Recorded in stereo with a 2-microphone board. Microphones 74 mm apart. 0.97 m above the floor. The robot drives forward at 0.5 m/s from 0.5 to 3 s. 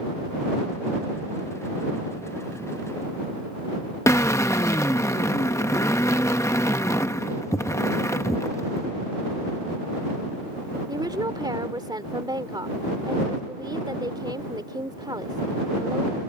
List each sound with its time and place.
4.1 s a drill: 45° left (ahead or behind)
10.9 s a woman speaking: 75° right (ahead or behind)